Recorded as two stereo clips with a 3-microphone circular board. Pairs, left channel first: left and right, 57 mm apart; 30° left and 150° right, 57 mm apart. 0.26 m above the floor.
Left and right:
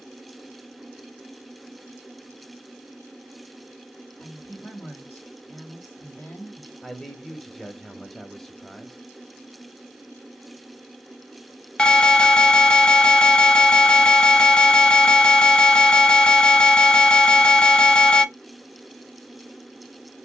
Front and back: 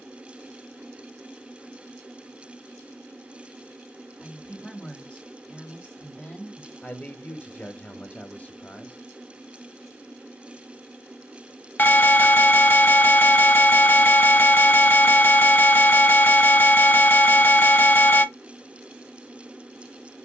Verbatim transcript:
I eat my words, Alice, and then... I leave you to judge how much I was surprised.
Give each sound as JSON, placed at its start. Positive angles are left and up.
{"t": 4.2, "sound": "a woman speaking", "azimuth_deg": 95, "distance_m": 1.6}
{"t": 6.8, "sound": "a man speaking", "azimuth_deg": 15, "distance_m": 0.9}
{"t": 11.8, "sound": "an alarm", "azimuth_deg": 30, "distance_m": 0.7}